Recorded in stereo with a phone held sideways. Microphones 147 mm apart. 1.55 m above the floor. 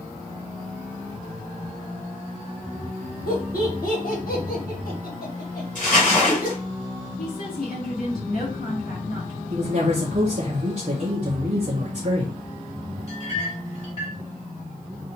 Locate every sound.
3.3 s laughter: 75° left (ahead or behind), 2 m
5.8 s crumpling: 60° left (ahead or behind), 3 m
7.2 s a woman speaking: 80° left, 2.5 m
9.5 s a woman speaking: 55° right (ahead or behind), 0.9 m
13.1 s a clink: 45° left (ahead or behind), 2.5 m